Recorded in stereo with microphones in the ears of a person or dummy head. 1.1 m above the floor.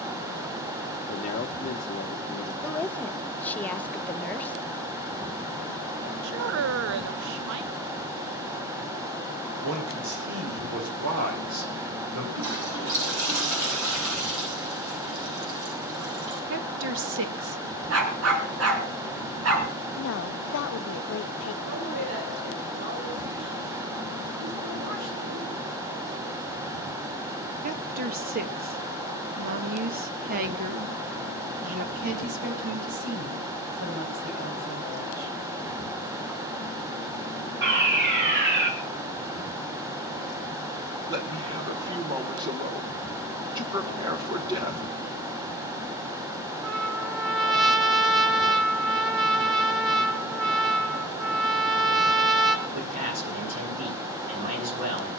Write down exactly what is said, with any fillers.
And now Peninsula is being... Who is it? She asked of the nurse. Sure, Schmeich. One could see he was wise. Chapter six. No, that would be a great paper. Chapter six. Marius Geiger. Jacques can't you spare time to see me? Said Max the elf in English. Let me have a few moments alone to prepare for death. We've passed within ten feet, and might as well.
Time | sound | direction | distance
1.1 | a man speaking | 45° left (ahead or behind) | 1.0 m
2.6 | a woman speaking | 5° left (ahead or behind) | 1.1 m
6.2 | a woman speaking | 65° right (ahead or behind) | 0.6 m
9.6 | a man speaking | 70° right (ahead or behind) | 5 m
12.4 | a toilet flushing | 85° right | 10 m
16.5 | a woman speaking | 65° right (ahead or behind) | 1.8 m
17.9 | a dog barking | 80° right | 4.5 m
20.0 | a woman speaking | 75° left (ahead or behind) | 1.1 m
21.6 | a woman speaking | 65° right (ahead or behind) | 10 m
27.6 | a woman speaking | 45° right (ahead or behind) | 1.4 m
31.9 | a woman speaking | 75° right (ahead or behind) | 8 m
37.6 | a fire alarm | 60° right (ahead or behind) | 2.5 m
41.1 | a man speaking | 20° right (ahead or behind) | 3 m
46.6 | a trumpet | 25° right (ahead or behind) | 2.5 m
52.7 | a man speaking | 45° right (ahead or behind) | 10 m